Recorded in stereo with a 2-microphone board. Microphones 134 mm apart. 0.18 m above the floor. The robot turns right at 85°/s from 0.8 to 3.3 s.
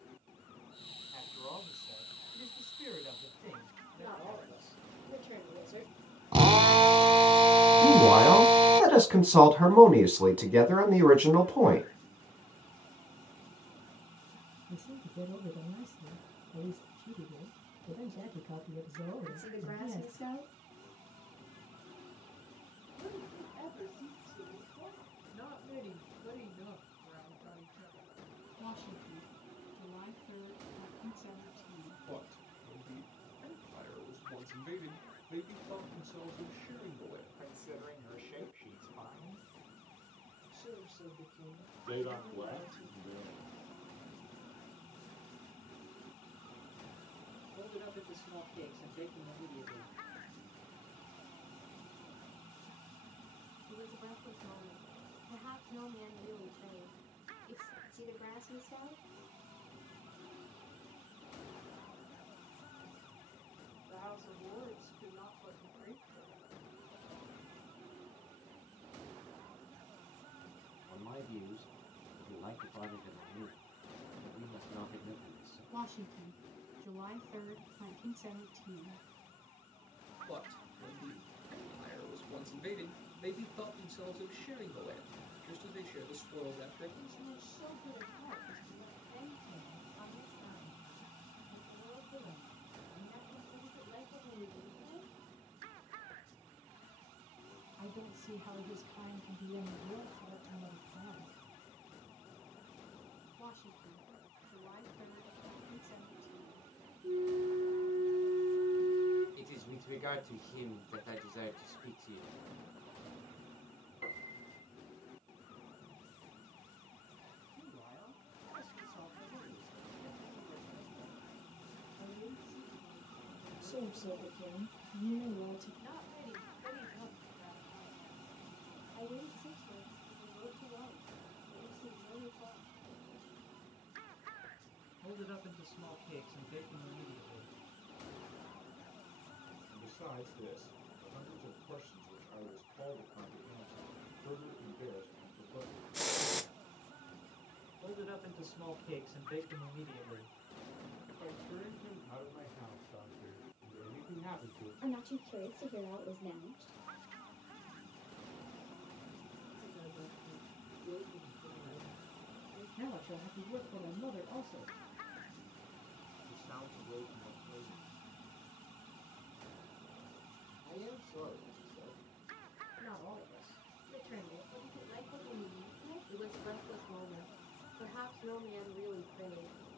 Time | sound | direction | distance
1.1 | a man speaking | 15° left (ahead or behind) | 1.1 m
4.0 | a woman speaking | 35° right (ahead or behind) | 2.5 m
6.3 | a drill | 40° right (ahead or behind) | 0.5 m
7.8 | a man speaking | 10° right (ahead or behind) | 1.0 m
14.7 | a man speaking | 25° right (ahead or behind) | 1.2 m
19.3 | a woman speaking | 20° left (ahead or behind) | 1.6 m
23.0 | a woman speaking | 25° left (ahead or behind) | 3 m
25.3 | a woman speaking | 20° left (ahead or behind) | 2.5 m
28.6 | a woman speaking | 45° left (ahead or behind) | 1.6 m
32.1 | a man speaking | 20° right (ahead or behind) | 2.5 m
37.4 | a man speaking | 10° right (ahead or behind) | 1.2 m
40.5 | a woman speaking | centre (ahead or behind) | 3 m
41.9 | a man speaking | 30° left (ahead or behind) | 1.8 m
47.5 | a man speaking | 25° left (ahead or behind) | 3 m
53.7 | a woman speaking | 15° right (ahead or behind) | 1.4 m
57.8 | a woman speaking | 40° left (ahead or behind) | 1.5 m
63.9 | a woman speaking | 20° left (ahead or behind) | 1.8 m
70.9 | a man speaking | 20° left (ahead or behind) | 1.4 m
75.7 | a woman speaking | 20° right (ahead or behind) | 1.2 m
80.3 | a man speaking | 5° left (ahead or behind) | 2.5 m
87.0 | a woman speaking | 35° left (ahead or behind) | 1.2 m
89.0 | a woman speaking | 5° left (ahead or behind) | 2.5 m
93.5 | a woman speaking | 50° left (ahead or behind) | 2.5 m
97.8 | a woman speaking | 25° right (ahead or behind) | 1.2 m
103.4 | a woman speaking | 20° left (ahead or behind) | 1.3 m
107.0 | a flute | 35° right (ahead or behind) | 3 m
109.4 | a man speaking | 25° left (ahead or behind) | 1.4 m
114.0 | a piano | 50° left (ahead or behind) | 0.7 m
117.6 | a man speaking | 25° left (ahead or behind) | 2.5 m
122.0 | a woman speaking | 30° left (ahead or behind) | 1.3 m
123.6 | a woman speaking | 25° left (ahead or behind) | 1.4 m
125.8 | a woman speaking | 10° left (ahead or behind) | 1.1 m
128.9 | a woman speaking | 30° left (ahead or behind) | 1.5 m
135.0 | a man speaking | 10° left (ahead or behind) | 1.9 m
139.7 | a man speaking | 50° left (ahead or behind) | 3 m
145.9 | a hiss | centre (ahead or behind) | 0.5 m
147.8 | a man speaking | 10° right (ahead or behind) | 1.9 m
151.1 | a man speaking | 5° left (ahead or behind) | 1.4 m
154.8 | a woman speaking | 40° left (ahead or behind) | 3 m
159.5 | a woman speaking | 10° right (ahead or behind) | 2.5 m
162.8 | a man speaking | 20° left (ahead or behind) | 3 m
166.3 | a man speaking | 10° left (ahead or behind) | 1.8 m
170.6 | a man speaking | 30° left (ahead or behind) | 1.5 m
172.8 | a woman speaking | 15° left (ahead or behind) | 2.5 m
174.5 | a woman speaking | 40° left (ahead or behind) | 2.5 m
176.1 | a woman speaking | 35° left (ahead or behind) | 2.5 m